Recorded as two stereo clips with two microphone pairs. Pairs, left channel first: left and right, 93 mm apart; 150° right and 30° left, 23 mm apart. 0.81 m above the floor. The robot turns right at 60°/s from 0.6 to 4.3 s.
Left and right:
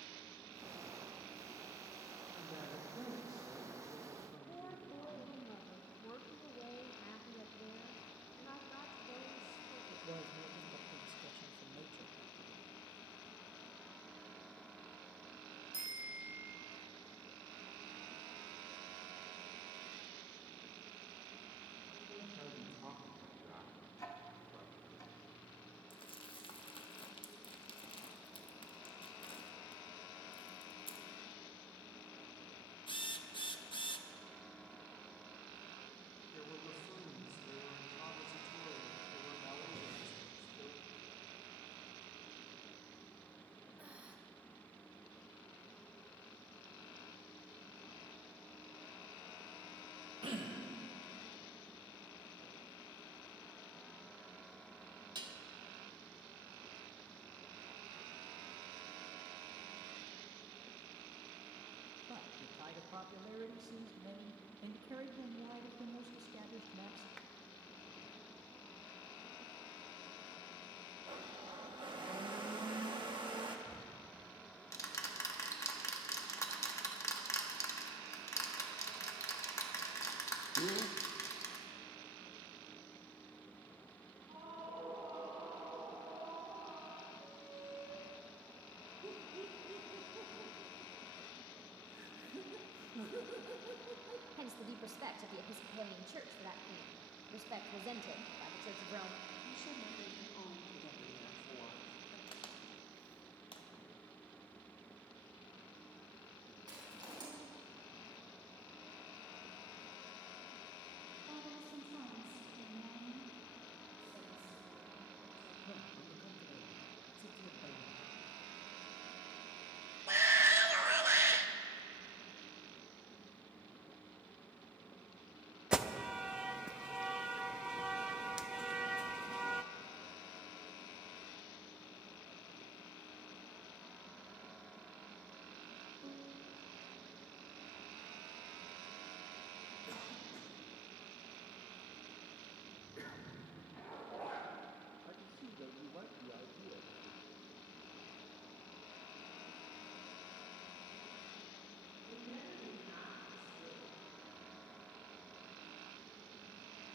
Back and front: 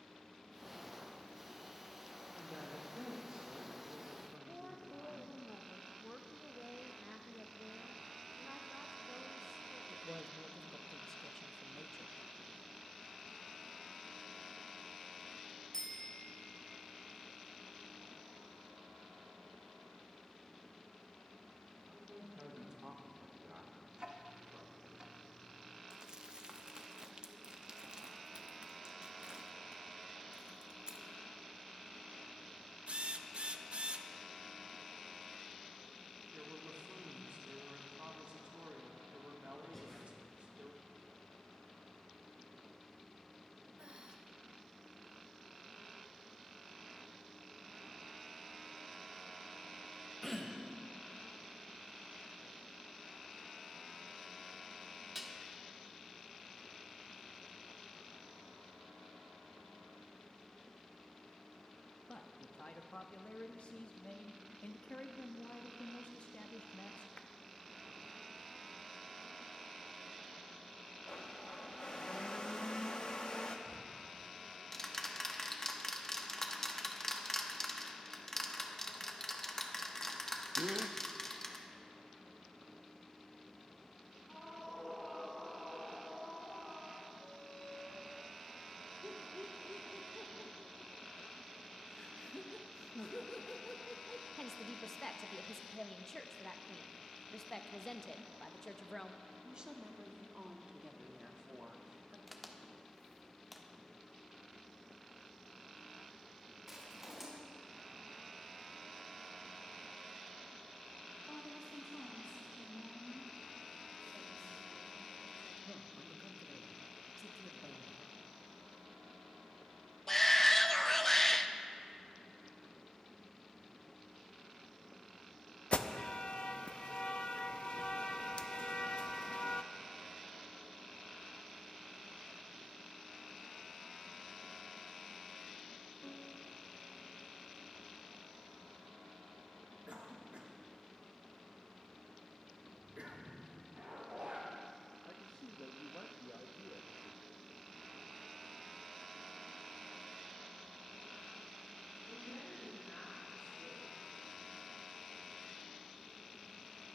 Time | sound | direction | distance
2.3 | a woman speaking | 70° right | 2.5 m
4.5 | a woman speaking | 115° left | 0.8 m
9.9 | a man speaking | 80° right | 0.7 m
15.7 | a bicycle bell | 90° right | 3 m
21.9 | a man speaking | 15° right | 2.5 m
24.0 | ticking | 55° left | 1.3 m
25.9 | crumpling | 75° left | 0.8 m
32.9 | a drill | 60° left | 0.6 m
36.3 | a man speaking | 30° left | 2 m
39.7 | breathing | 75° right | 3.5 m
43.8 | breathing | 15° right | 0.9 m
50.2 | throat clearing | 65° right | 1.7 m
55.1 | dishes clattering | 50° right | 1.0 m
62.1 | a man speaking | 130° right | 0.8 m
67.2 | a clap | straight behind | 0.9 m
71.1 | a blender | 110° right | 1.2 m
73.7 | ticking | 145° left | 1.4 m
80.6 | a gasp | 65° left | 0.6 m
84.3 | a scream | 70° right | 2.5 m
87.2 | a squeak | 150° right | 3.5 m
89.0 | laughter | 130° right | 1.1 m
94.4 | a woman speaking | 80° right | 0.6 m
99.4 | a woman speaking | 70° left | 1.5 m
102.3 | a crack | 120° left | 1.4 m
106.7 | crushing | 45° right | 4.5 m
111.3 | a woman speaking | 150° right | 2 m
115.7 | a man speaking | 120° left | 1.1 m
120.1 | a shout | 85° right | 0.8 m
125.7 | an alarm | 165° right | 0.6 m
136.0 | a guitar | 75° right | 1.8 m
139.9 | a cough | 40° left | 2 m
143.7 | a zipper | 20° left | 5 m
145.1 | a man speaking | 110° right | 0.7 m
152.0 | a woman speaking | 135° right | 6.5 m